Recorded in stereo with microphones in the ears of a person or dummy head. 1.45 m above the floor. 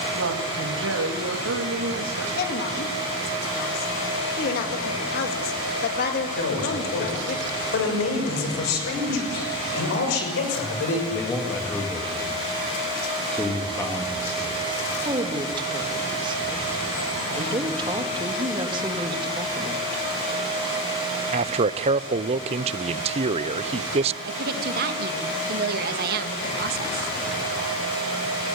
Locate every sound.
0.1 s a woman speaking: 85° right, 2.5 m
2.4 s a woman speaking: 60° left (ahead or behind), 2.5 m
6.4 s a man speaking: 80° left, 6.5 m
11.1 s a man speaking: 20° left (ahead or behind), 1.9 m
15.1 s a woman speaking: 25° right (ahead or behind), 2.0 m
21.3 s a man speaking: 35° right (ahead or behind), 0.6 m
24.2 s a woman speaking: 55° right (ahead or behind), 1.8 m